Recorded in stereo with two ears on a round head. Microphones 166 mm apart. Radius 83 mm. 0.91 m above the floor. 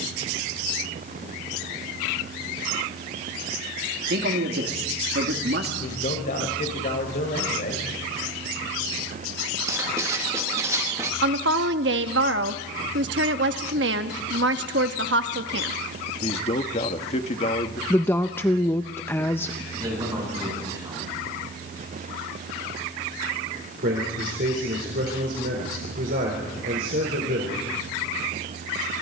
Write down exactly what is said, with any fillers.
Inconvenience, so this must be going to a fifty dollar bill anyway. On the following day, Varro, whose turn it was to command, marched towards the hostile camp. He's doped out a fifty dollar bill. The doctor looked as Grant, his face and expressionless mask, his eye, and said that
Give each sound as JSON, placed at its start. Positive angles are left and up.
{"t": 4.1, "sound": "a man speaking", "side_deg": -65, "distance_m": 2.0}
{"t": 5.8, "sound": "a man speaking", "side_deg": 55, "distance_m": 5.0}
{"t": 9.7, "sound": "writing", "side_deg": -15, "distance_m": 1.7}
{"t": 11.2, "sound": "a woman speaking", "side_deg": -75, "distance_m": 1.2}
{"t": 16.2, "sound": "a man speaking", "side_deg": 35, "distance_m": 1.3}
{"t": 17.9, "sound": "a woman speaking", "side_deg": 15, "distance_m": 0.5}
{"t": 19.7, "sound": "a man speaking", "side_deg": -20, "distance_m": 8.5}
{"t": 23.8, "sound": "a man speaking", "side_deg": -60, "distance_m": 4.0}